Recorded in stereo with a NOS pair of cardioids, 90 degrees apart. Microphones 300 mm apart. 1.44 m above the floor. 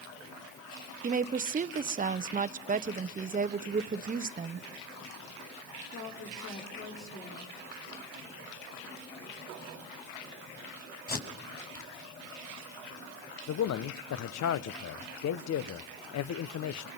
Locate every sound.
1.0 s a woman speaking: 25° right, 0.8 m
5.9 s a woman speaking: 40° left, 5.5 m
11.1 s tape being pulled: 25° left, 5.5 m
13.5 s a man speaking: 60° left, 0.8 m